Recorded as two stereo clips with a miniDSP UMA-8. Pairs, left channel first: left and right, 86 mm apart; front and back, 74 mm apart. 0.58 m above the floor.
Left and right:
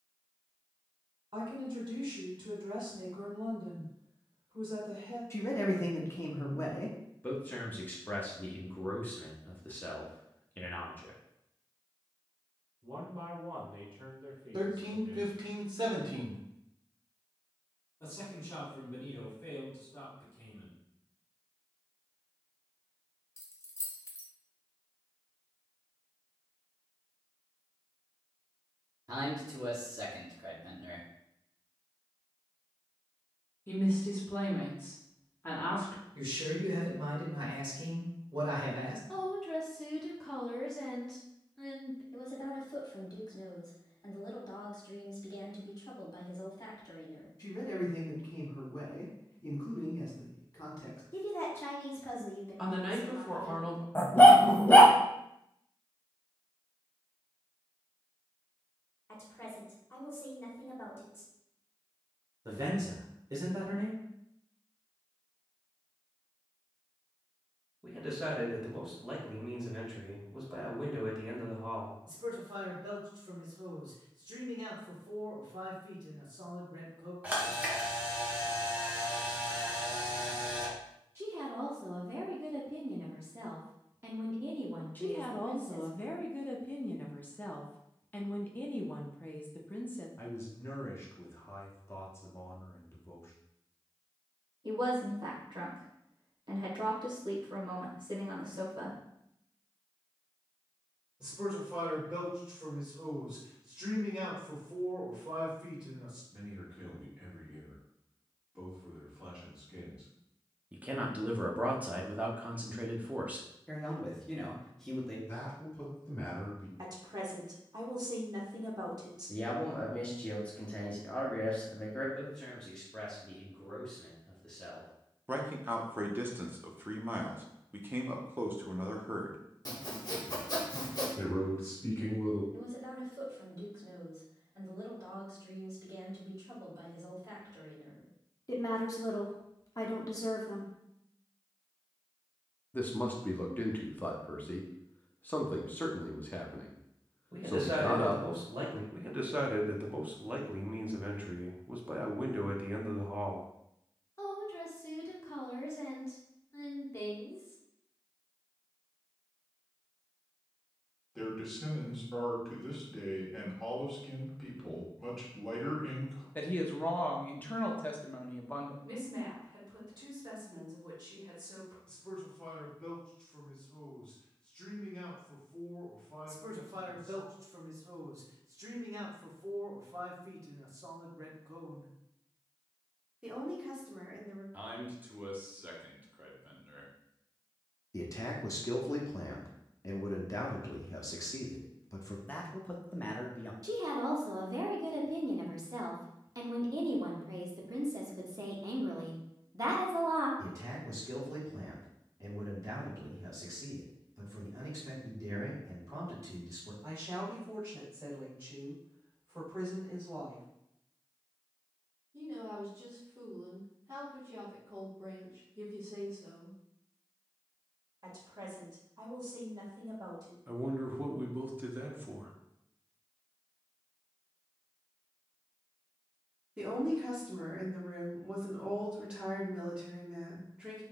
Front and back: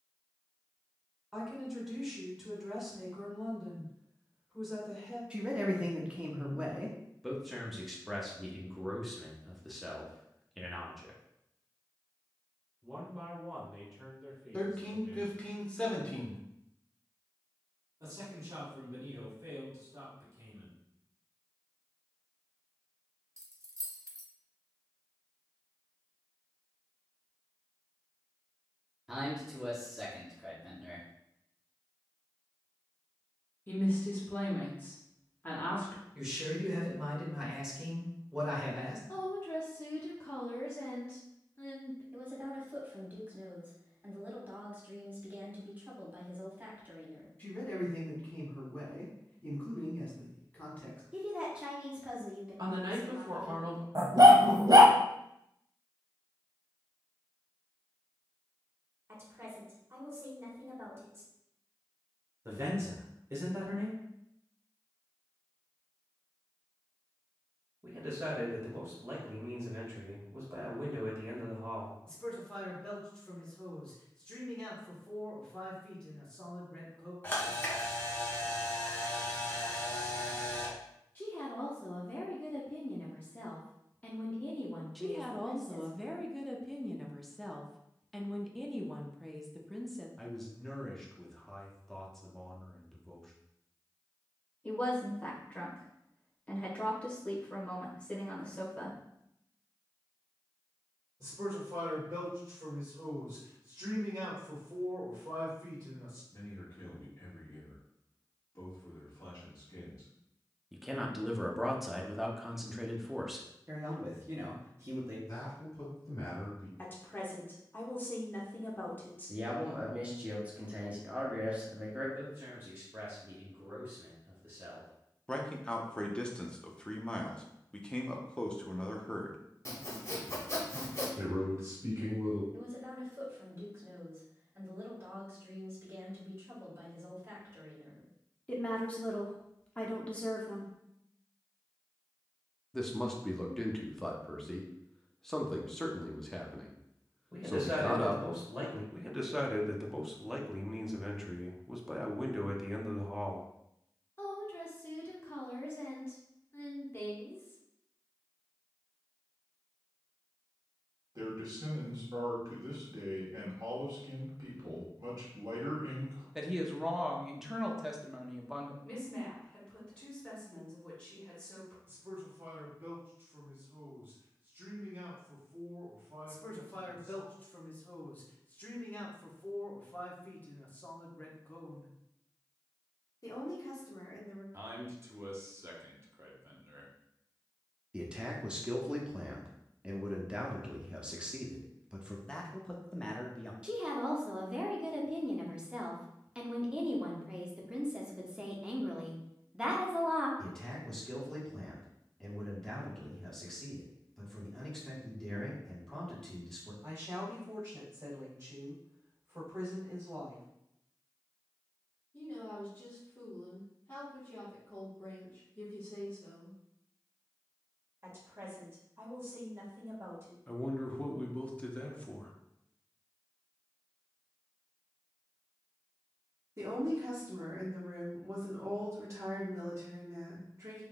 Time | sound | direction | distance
1.3 | a woman speaking | 95° right | 1.7 m
5.3 | a man speaking | 120° left | 0.7 m
7.2 | a man speaking | 95° left | 0.6 m
12.8 | a man speaking | 95° right | 1.5 m
14.5 | a man speaking | 70° right | 1.2 m
18.0 | a man speaking | 145° left | 1.8 m
23.4 | keys jangling | 145° left | 0.6 m
29.1 | a man speaking | 95° right | 1.0 m
33.7 | a woman speaking | 45° left | 1.2 m
36.1 | a man speaking | 100° right | 1.7 m
39.1 | a woman speaking | 5° left | 0.6 m
42.1 | a woman speaking | 120° left | 1.2 m
47.4 | a man speaking | 55° left | 1.4 m
51.1 | a woman speaking | 120° left | 1.1 m
52.6 | a woman speaking | 175° right | 1.2 m
54.0 | a dog barking | 155° left | 0.6 m
59.1 | a woman speaking | 140° left | 1.4 m
62.5 | a man speaking | 130° right | 1.3 m
67.8 | a man speaking | 170° right | 1.4 m
72.1 | a man speaking | 75° right | 1.8 m
77.2 | a camera shutter | 35° right | 1.1 m
81.2 | a woman speaking | 55° right | 0.7 m
85.0 | a woman speaking | 90° left | 0.6 m
90.2 | a man speaking | 85° left | 0.9 m
94.6 | a woman speaking | 70° right | 1.6 m
101.2 | a man speaking | 165° right | 1.9 m
106.3 | a man speaking | 25° right | 1.7 m
110.7 | a man speaking | 105° right | 0.6 m
113.7 | a man speaking | 170° left | 1.1 m
115.3 | a man speaking | 20° left | 2.0 m
116.8 | a woman speaking | 60° right | 1.1 m
119.3 | a man speaking | 145° left | 1.0 m
122.2 | a man speaking | 165° left | 0.9 m
125.3 | a man speaking | 65° right | 0.6 m
129.7 | sawing | 45° left | 0.8 m
131.2 | a man speaking | 145° left | 1.9 m
132.5 | a woman speaking | 130° right | 2 m
138.5 | a woman speaking | 65° left | 0.8 m
142.7 | a man speaking | 80° left | 0.6 m
147.3 | a man speaking | 105° right | 2 m
148.9 | a man speaking | 105° right | 0.6 m
154.2 | a woman speaking | 45° left | 1.0 m
161.2 | a man speaking | straight behind | 1.4 m
166.3 | a woman speaking | 110° left | 0.6 m
168.8 | a woman speaking | 75° right | 2 m
171.9 | a man speaking | 160° left | 1.3 m
176.3 | a man speaking | 60° right | 1.0 m
183.2 | a woman speaking | 15° right | 1.1 m
184.5 | a man speaking | 150° right | 0.8 m
187.9 | a man speaking | 110° left | 0.8 m
192.3 | a man speaking | 60° left | 0.6 m
193.6 | a woman speaking | 110° right | 0.9 m
200.4 | a man speaking | 80° right | 1.4 m
206.8 | a woman speaking | 145° right | 2 m
212.1 | a woman speaking | 50° right | 1.6 m
218.0 | a woman speaking | 125° right | 2 m
220.5 | a man speaking | 55° right | 0.6 m
226.6 | a woman speaking | 160° right | 1.0 m